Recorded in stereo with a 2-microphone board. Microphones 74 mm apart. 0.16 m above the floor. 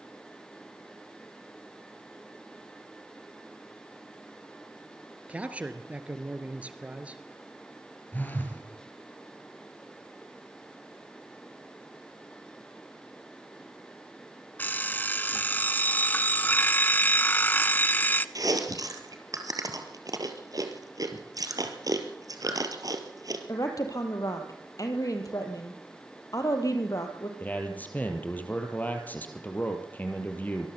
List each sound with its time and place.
5.3 s a man speaking: 20° right (ahead or behind), 2.5 m
8.1 s a phone buzzing: 25° left (ahead or behind), 3.5 m
14.6 s an alarm clock: 25° left (ahead or behind), 0.8 m
18.4 s chewing: 55° right (ahead or behind), 3 m
23.5 s a woman speaking: 50° left (ahead or behind), 3.5 m
27.4 s a man speaking: 25° left (ahead or behind), 3.5 m